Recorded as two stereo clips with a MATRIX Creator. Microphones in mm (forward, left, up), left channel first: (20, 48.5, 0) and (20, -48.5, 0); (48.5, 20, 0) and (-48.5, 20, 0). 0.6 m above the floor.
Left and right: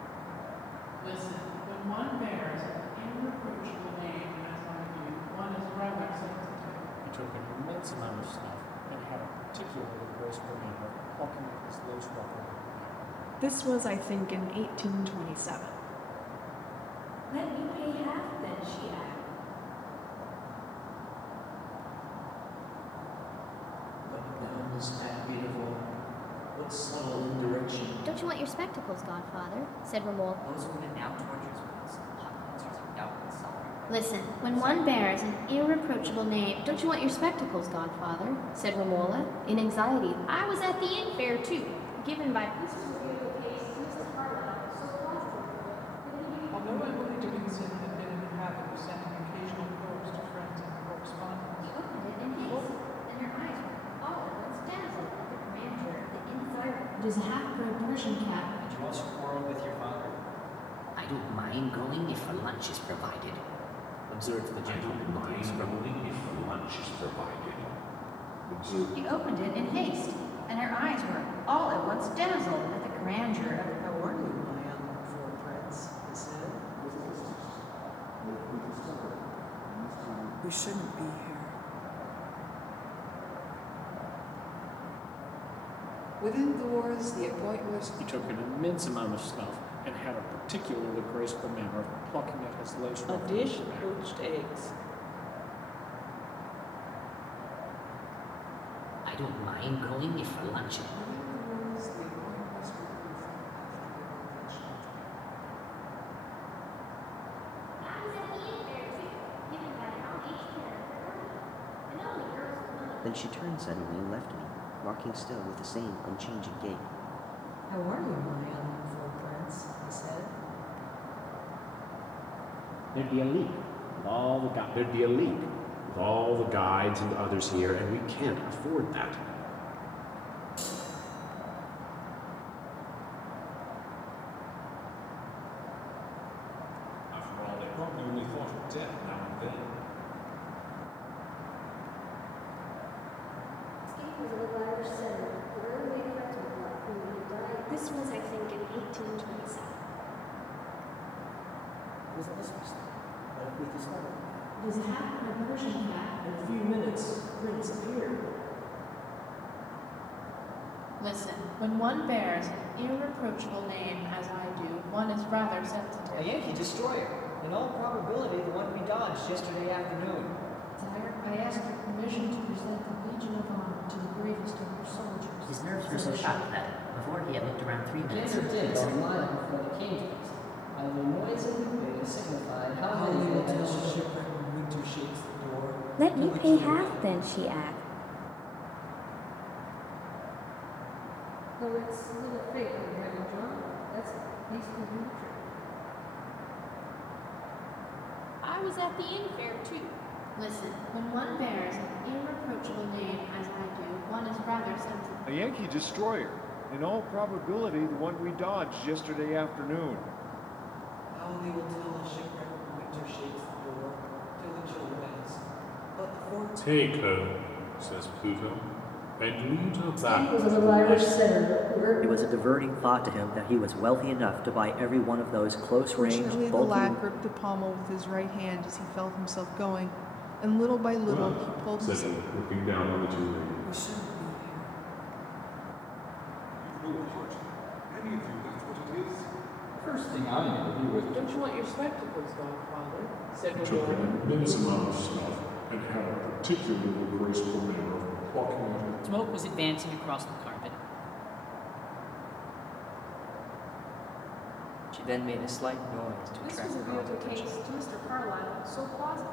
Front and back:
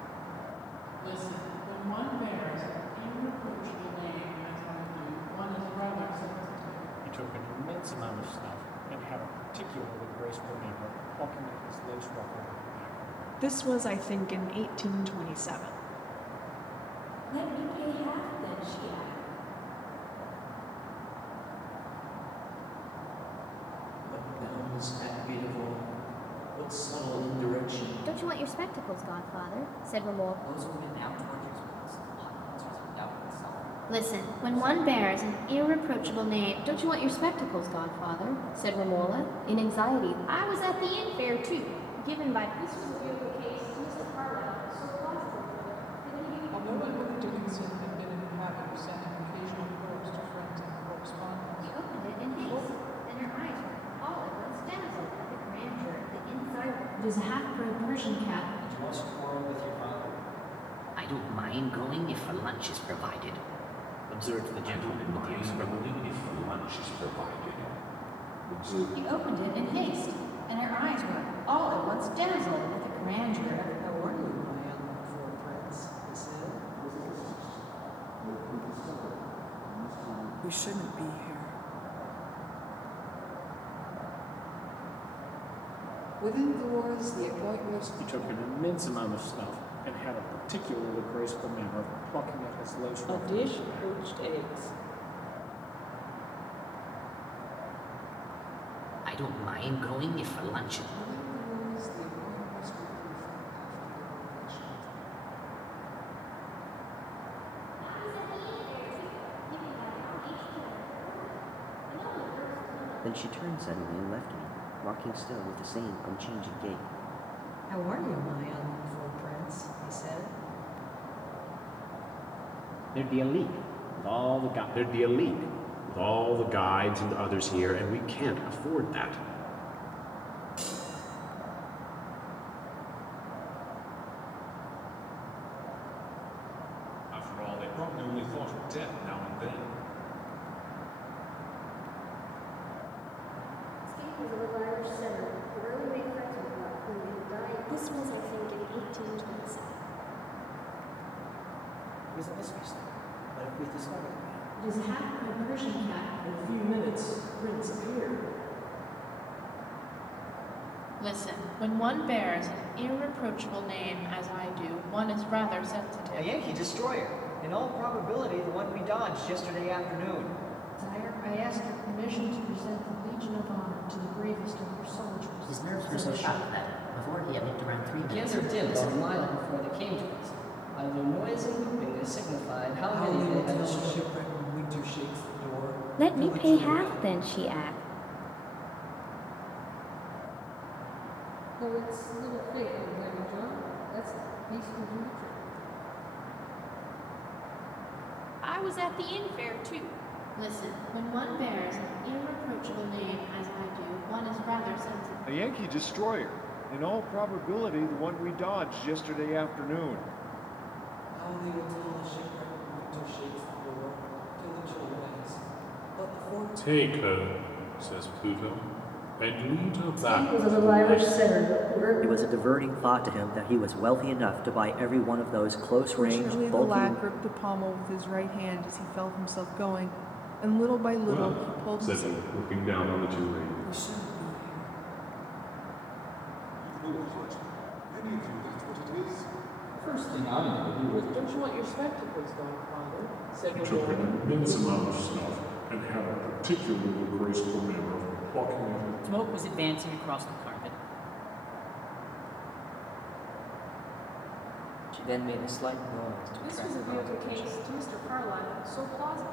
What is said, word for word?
Listen, when one bears an irreproachable name as I do, one is rather sensitive. He took an immense amount of snuff and had a particularly graceful manner of plucking at his lace ruffle. This was, I think, in eighteen twenty-seven. Let me pay half then, she added. What realm is that beautiful? What subtle indirection? Don't you want your spectacles, Godfather? Said Romuald. Those who went out tortures with us, Listen, when one bears an irreproachable name, don't you want your spectacles, Godfather? Said Romola, in anxiety. I was at the inn fair too, given by this was the case to Mister Carlyle, so positive that he. Although Emily Dickinson had been in the habit of sending occasional notes to friends and correspondents, he opened it and hastened, and her eyes were all at once dazzled at the grandeur of the inside. It is a half-bred Persian cat. Did you also quarrel with your father? I don't mind going if a lunch is provided, observed the gentleman with the expression. If the lunch is provided, observed. He opened it in haste, and her eyes were all at once dazzled at the grandeur of it. How are you, my young poor prince? He said. We shouldn't be here. Within doors, the appointments. He took an immense amount of snuff and had a particularly graceful manner of plucking at his lace ruffle. A dish of poached eggs. I don't mind going if for lunch. Then she turned suddenly and left me, walking still with the same unchanging gait. How are you, my uncle prince? He said. There'd be a leak with all the guides. There'd be a leak with all the guides and others here, and we can't afford that. After all, they probably only thought of death now and then. Steve was a little Irish senator, who early made friends with one, who he died. This was, I think, in eighteen twenty-seven. It was a mistress. But if we discovered it. It is a half-bred Persian cat. In a few minutes, Prince appeared. Listen, when one bears an irreproachable name, as I do, one is rather sensitive. A Yankee destroyer. In all probability, the one we dodged yesterday afternoon. Sire, I ask your permission to present the Legion of Honor to the bravest of your soldiers. His nerves were so shot that, before he had looked around three minutes. The answer dipped a mile before they came to us. By their noise and whooping, they signified how, how many they had to shipwreck when winter shakes the door. Let me pay half, then, she asked. Though it's a little fake on Harry John, that's a piece of the trick. I was at the inn fair, too. Listen, when one bears an irreproachable name, as I do, one is rather sensitive. A Yankee destroyer. In all probability, the one we dodged yesterday afternoon. How they will tell the shipwreck when winter shakes the door, till the chill wins. But before... Take her, says Pluto, and lead her back. It was a Irish senator. It was a diverting thought to him that he was wealthy enough to buy every one of those close-range, bulky... the lad gripped the pommel with his right hand as he felt himself going, and little by little well, he pulled himself... Said he, looking down on the two ladies. We shouldn't be here. You know what? Any of you, that's what it is. First thing I know to do with... Don't you want your spectacles, Godfather? Said he took an immense amount of snuff and had a particularly graceful manner of plucking at it. Smoke was advancing across the carpet. She then made a slight noise to attract the This was a beautiful case to Mister Carlyle, so plausible.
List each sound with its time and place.
1.0 s a woman speaking: 15° left, 4 m; by 6.8 s 30° left, 7.5 m
7.0 s a man speaking: 115° right, 1.2 m
13.4 s a woman speaking: 60° right, 0.7 m
17.3 s a woman speaking: 15° left, 4.5 m
24.1 s a man speaking: 45° left, 7 m
28.1 s a woman speaking: straight ahead, 0.6 m
30.4 s a man speaking: straight ahead, 3.5 m
33.9 s a woman speaking: 135° left, 1.1 m
36.6 s a woman speaking: 5° right, 1.1 m
40.3 s a woman speaking: 175° right, 0.9 m
42.6 s a woman speaking: 95° left, 6 m
46.5 s a woman speaking: 165° left, 5 m
51.6 s a woman speaking: 110° left, 2.5 m
57.0 s a woman speaking: 65° left, 4.5 m
58.6 s a man speaking: straight ahead, 5 m
61.0 s a man speaking: 115° left, 1.6 m
64.7 s a man speaking: 135° left, 2 m
69.0 s a woman speaking: 170° left, 3.5 m
73.8 s a woman speaking: straight behind, 3 m
76.7 s a man speaking: 125° left, 5.5 m
80.4 s a woman speaking: 130° right, 0.7 m
86.2 s a woman speaking: 175° right, 1.6 m
88.0 s a man speaking: 5° right, 1.2 m
93.1 s a woman speaking: 5° left, 1.4 m
99.0 s a man speaking: 85° left, 1.7 m
100.9 s a woman speaking: 150° left, 5.5 m
107.8 s a woman speaking: 10° right, 6 m
113.0 s a man speaking: 165° left, 0.6 m
117.7 s a woman speaking: 80° left, 2 m
123.0 s a man speaking: 80° left, 0.9 m
124.8 s a man speaking: 60° right, 1.0 m
130.6 s a chime: 100° left, 1.7 m
137.1 s a man speaking: 95° left, 4 m
143.9 s a woman speaking: 115° left, 6.5 m
147.7 s a woman speaking: 175° right, 5 m
152.1 s a man speaking: 95° left, 3.5 m
154.6 s a woman speaking: 85° left, 6 m
156.2 s a woman speaking: 120° left, 6 m
161.0 s a woman speaking: 80° right, 1.3 m
166.2 s a woman speaking: 100° left, 3 m
170.8 s a woman speaking: 105° left, 2.5 m
175.5 s a man speaking: 25° right, 2.5 m
177.9 s a man speaking: 90° left, 3 m
182.9 s a man speaking: 60° left, 3 m
186.0 s a woman speaking: 60° right, 0.7 m
191.6 s a woman speaking: 145° left, 4.5 m
198.4 s a woman speaking: 90° left, 1.2 m
200.4 s a woman speaking: 140° left, 4 m
205.3 s a woman speaking: 50° right, 0.6 m
211.1 s a man speaking: 15° left, 3 m
216.6 s a man speaking: 35° left, 1.6 m
220.0 s a woman speaking: 110° left, 4.5 m
222.0 s a man speaking: 135° right, 0.7 m
226.0 s a woman speaking: 155° right, 0.5 m
231.1 s a man speaking: 70° left, 1.9 m
233.7 s a woman speaking: 35° left, 3.5 m
236.6 s a man speaking: 160° left, 5.5 m
239.8 s a man speaking: 145° left, 3.5 m
241.1 s a woman speaking: 170° right, 1.9 m
243.5 s a man speaking: 120° left, 5.5 m
249.0 s a man speaking: 170° left, 1.1 m
254.9 s a man speaking: straight ahead, 1.2 m
256.4 s a woman speaking: 140° left, 4 m